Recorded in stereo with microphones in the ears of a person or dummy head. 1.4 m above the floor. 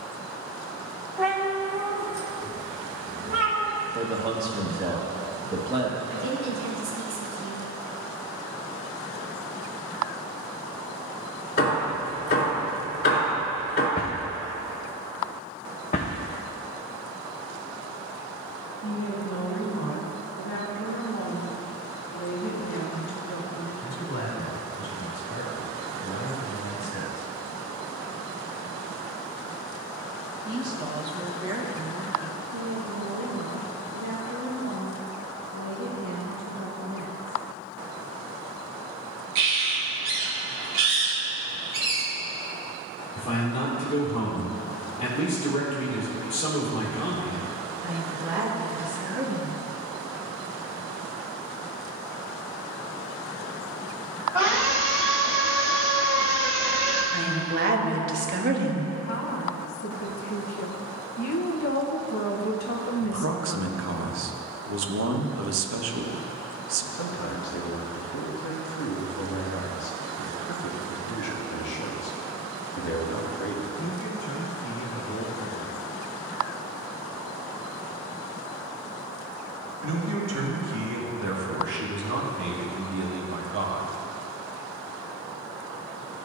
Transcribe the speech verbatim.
For the huntsman said, the plan. I didn't intend to sneeze with you. He made no remark, and after a moment, laid it down to go into land, which means her, whatever the man said. These stalls were very good. He made no remark, and after a moment, laid it down to go next. If I am not to go home, at least direct me to some of my kind. I am glad that I serve you. I am glad we have discovered him. Ah, said Petruchio. You and the whole world will talk of this. Proximate cause was one of a special. Sometimes they were very true for my eyes, perfect confusion in his shirts. They were not afraid of you could just be in the whole Nubio turned the key, and therefore she was not made immediately by God.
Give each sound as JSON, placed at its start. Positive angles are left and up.
{"t": 1.2, "sound": "a cat meowing", "side_deg": -5, "distance_m": 1.8}
{"t": 4.0, "sound": "a man speaking", "side_deg": -20, "distance_m": 1.4}
{"t": 6.1, "sound": "a woman speaking", "side_deg": -65, "distance_m": 2.5}
{"t": 11.6, "sound": "hammering", "side_deg": 55, "distance_m": 2.0}
{"t": 14.0, "sound": "a drawer", "side_deg": 30, "distance_m": 0.6}
{"t": 18.8, "sound": "a woman speaking", "side_deg": 60, "distance_m": 1.3}
{"t": 23.8, "sound": "a man speaking", "side_deg": 50, "distance_m": 1.7}
{"t": 30.4, "sound": "a woman speaking", "side_deg": -25, "distance_m": 1.1}
{"t": 32.5, "sound": "a woman speaking", "side_deg": -75, "distance_m": 0.8}
{"t": 39.4, "sound": "a bird", "side_deg": -50, "distance_m": 1.9}
{"t": 43.1, "sound": "a man speaking", "side_deg": 30, "distance_m": 2.0}
{"t": 47.8, "sound": "a woman speaking", "side_deg": -75, "distance_m": 1.5}
{"t": 54.3, "sound": "a scream", "side_deg": -15, "distance_m": 2.5}
{"t": 57.1, "sound": "a woman speaking", "side_deg": -45, "distance_m": 0.9}
{"t": 59.1, "sound": "a woman speaking", "side_deg": 50, "distance_m": 0.8}
{"t": 63.0, "sound": "a man speaking", "side_deg": -80, "distance_m": 0.7}
{"t": 66.9, "sound": "a man speaking", "side_deg": 55, "distance_m": 0.8}
{"t": 73.8, "sound": "a man speaking", "side_deg": 50, "distance_m": 1.4}
{"t": 79.8, "sound": "a man speaking", "side_deg": -80, "distance_m": 1.8}
{"t": 81.2, "sound": "a man speaking", "side_deg": -55, "distance_m": 1.2}